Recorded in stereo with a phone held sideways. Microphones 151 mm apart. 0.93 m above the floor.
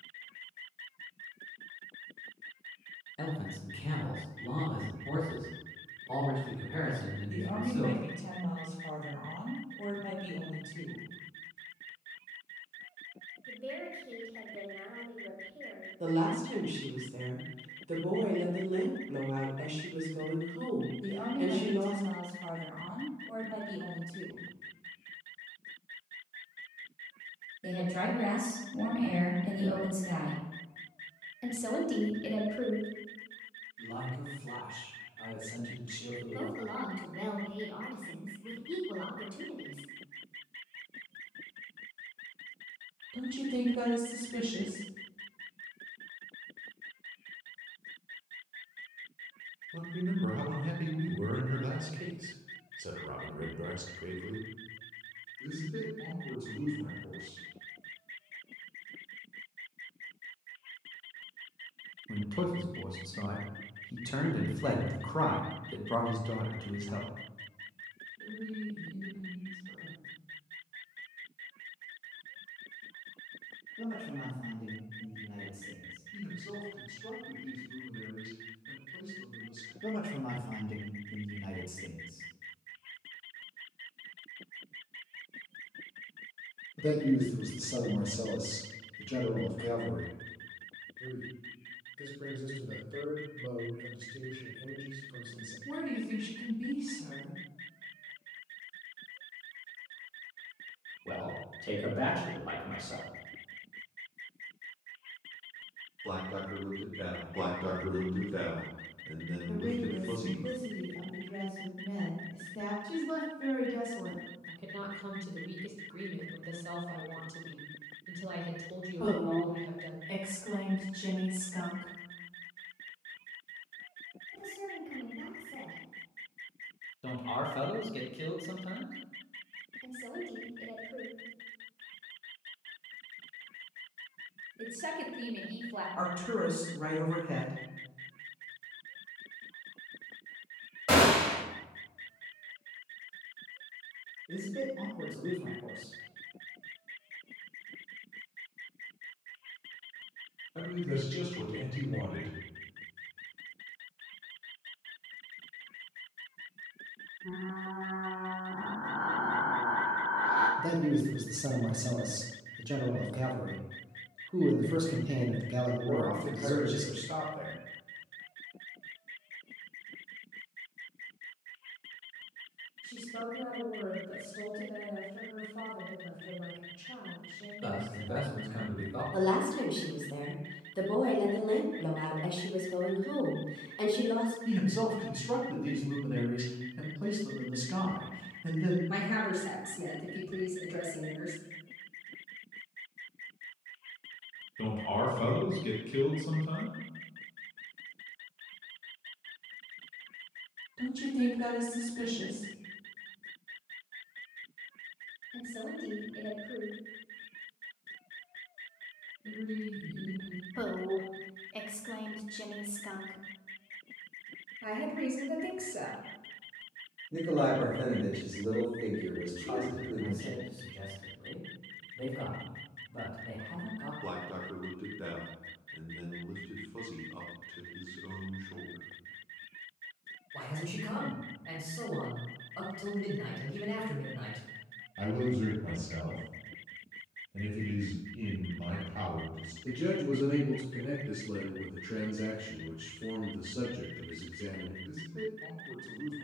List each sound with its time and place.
3.2 s a man speaking: 30° left (ahead or behind), 0.6 m; by 8.0 s 25° left (ahead or behind), 3 m
7.3 s a woman speaking: 50° left (ahead or behind), 0.8 m
13.5 s a woman speaking: 10° right (ahead or behind), 0.7 m
16.0 s a woman speaking: 45° right (ahead or behind), 0.7 m
21.0 s a woman speaking: 20° left (ahead or behind), 1.1 m
27.6 s a woman speaking: 60° left (ahead or behind), 1.8 m
31.4 s a woman speaking: centre (ahead or behind), 0.7 m
33.8 s a man speaking: 60° left (ahead or behind), 1.3 m
36.3 s a woman speaking: 10° right (ahead or behind), 0.9 m
43.1 s a woman speaking: 35° right (ahead or behind), 0.9 m
49.7 s a man speaking: 55° right (ahead or behind), 0.6 m
55.4 s a man speaking: 70° left (ahead or behind), 1.3 m
62.1 s a man speaking: 25° left (ahead or behind), 0.6 m
68.2 s a woman speaking: 70° left (ahead or behind), 1.4 m
73.8 s a man speaking: 70° left (ahead or behind), 1.0 m
76.1 s a man speaking: 30° left (ahead or behind), 1.5 m
79.8 s a man speaking: 65° left (ahead or behind), 0.7 m
86.8 s a man speaking: 40° left (ahead or behind), 1.2 m
91.0 s a man speaking: 30° right (ahead or behind), 0.8 m
95.7 s a woman speaking: centre (ahead or behind), 1.3 m
101.0 s a man speaking: 25° left (ahead or behind), 1.3 m
106.0 s a man speaking: 15° left (ahead or behind), 1.0 m
107.3 s a man speaking: 10° left (ahead or behind), 0.7 m
109.5 s a woman speaking: 35° left (ahead or behind), 0.7 m
112.8 s a woman speaking: 30° left (ahead or behind), 1.5 m
114.5 s a woman speaking: 40° right (ahead or behind), 0.7 m
119.0 s a woman speaking: 30° left (ahead or behind), 1.9 m
124.3 s a woman speaking: 50° left (ahead or behind), 1.3 m
127.0 s a man speaking: 45° left (ahead or behind), 0.6 m
129.8 s a woman speaking: 20° right (ahead or behind), 0.6 m
134.6 s a woman speaking: 55° right (ahead or behind), 0.6 m
136.0 s a woman speaking: 10° left (ahead or behind), 1.0 m
140.9 s a gunshot: centre (ahead or behind), 1.7 m
144.3 s a man speaking: centre (ahead or behind), 0.9 m
150.6 s a man speaking: 40° left (ahead or behind), 1.5 m
157.2 s frying: 5° left (ahead or behind), 1.5 m
160.6 s a man speaking: 25° right (ahead or behind), 0.7 m
165.9 s a man speaking: 45° right (ahead or behind), 0.8 m
172.8 s a woman speaking: 60° left (ahead or behind), 1.0 m
177.6 s a man speaking: 30° left (ahead or behind), 1.4 m
179.1 s a woman speaking: 30° left (ahead or behind), 0.7 m
184.4 s a man speaking: 10° right (ahead or behind), 1.0 m
188.9 s a woman speaking: 35° left (ahead or behind), 1.7 m
194.6 s a man speaking: 55° left (ahead or behind), 0.6 m
200.8 s a woman speaking: 30° right (ahead or behind), 1.3 m
205.3 s a woman speaking: 10° right (ahead or behind), 1.1 m
209.2 s a woman speaking: 25° left (ahead or behind), 1.5 m
210.6 s a woman speaking: 5° left (ahead or behind), 0.6 m
214.6 s a woman speaking: 70° right (ahead or behind), 0.7 m
217.1 s a man speaking: 5° left (ahead or behind), 1.4 m
219.3 s a man speaking: 30° left (ahead or behind), 1.7 m
224.0 s a man speaking: 10° right (ahead or behind), 0.6 m
230.3 s a man speaking: 25° left (ahead or behind), 1.3 m
235.0 s a man speaking: 45° right (ahead or behind), 0.7 m
239.6 s a man speaking: 45° left (ahead or behind), 1.9 m
244.8 s a man speaking: centre (ahead or behind), 1.5 m